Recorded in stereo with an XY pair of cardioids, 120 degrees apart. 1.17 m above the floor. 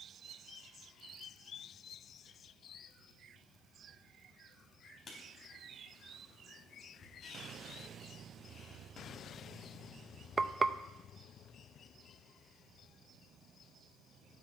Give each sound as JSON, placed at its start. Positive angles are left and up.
{"t": 5.1, "sound": "writing", "azimuth_deg": 35, "distance_m": 4.0}
{"t": 10.4, "sound": "frying", "azimuth_deg": -25, "distance_m": 0.6}